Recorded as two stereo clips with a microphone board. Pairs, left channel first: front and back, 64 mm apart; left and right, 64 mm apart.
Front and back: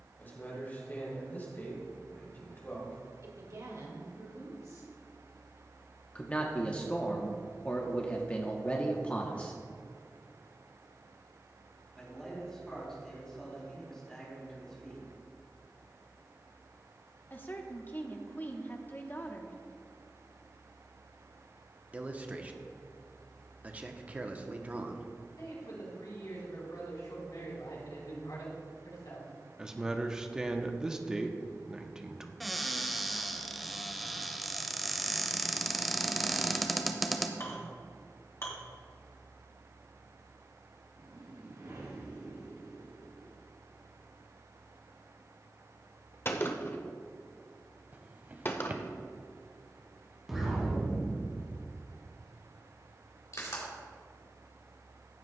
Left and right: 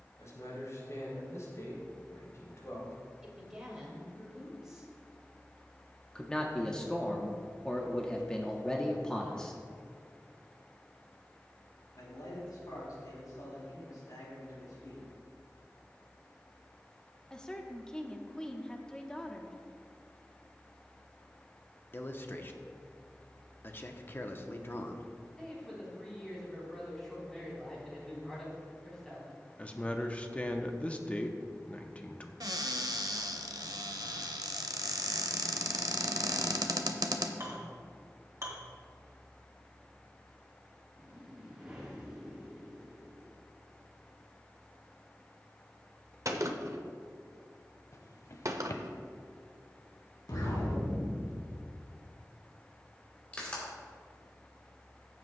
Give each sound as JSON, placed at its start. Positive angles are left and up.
{"t": 0.2, "sound": "a man speaking", "azimuth_deg": 60, "distance_m": 3.5}
{"t": 3.2, "sound": "a woman speaking", "azimuth_deg": -165, "distance_m": 3.0}
{"t": 6.2, "sound": "a man speaking", "azimuth_deg": 30, "distance_m": 0.7}
{"t": 11.9, "sound": "a man speaking", "azimuth_deg": 80, "distance_m": 3.5}
{"t": 17.3, "sound": "a woman speaking", "azimuth_deg": 20, "distance_m": 0.9}
{"t": 21.9, "sound": "a man speaking", "azimuth_deg": 125, "distance_m": 0.8}
{"t": 25.4, "sound": "a man speaking", "azimuth_deg": 10, "distance_m": 3.5}
{"t": 29.6, "sound": "a man speaking", "azimuth_deg": 115, "distance_m": 0.6}
{"t": 32.4, "sound": "a cupboard door", "azimuth_deg": -90, "distance_m": 0.7}
{"t": 37.4, "sound": "a clink", "azimuth_deg": -45, "distance_m": 2.0}
{"t": 41.0, "sound": "a whoosh", "azimuth_deg": -170, "distance_m": 3.0}
{"t": 46.2, "sound": "a gunshot", "azimuth_deg": -55, "distance_m": 0.7}
{"t": 47.9, "sound": "a drawer", "azimuth_deg": 120, "distance_m": 0.7}
{"t": 50.3, "sound": "an explosion", "azimuth_deg": 95, "distance_m": 3.5}
{"t": 53.3, "sound": "a pop", "azimuth_deg": 20, "distance_m": 3.0}